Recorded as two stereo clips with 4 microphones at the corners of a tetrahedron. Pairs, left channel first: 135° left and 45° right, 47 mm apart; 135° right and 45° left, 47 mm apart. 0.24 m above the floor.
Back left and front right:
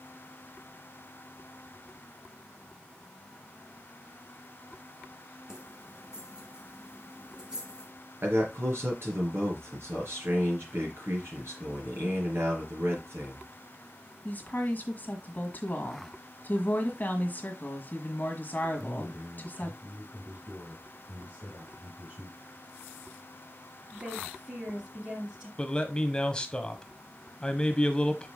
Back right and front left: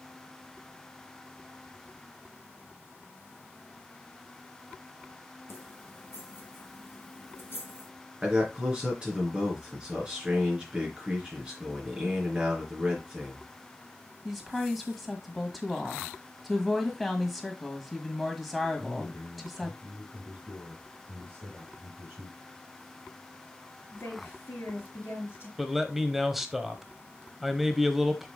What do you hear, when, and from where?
5.5 s keys jangling: 115° right, 1.8 m
8.2 s a man speaking: 25° right, 3.5 m
14.2 s a woman speaking: 130° left, 1.5 m
18.8 s a man speaking: 15° left, 4 m
23.9 s a woman speaking: 100° right, 3.5 m
25.6 s a man speaking: 125° left, 1.0 m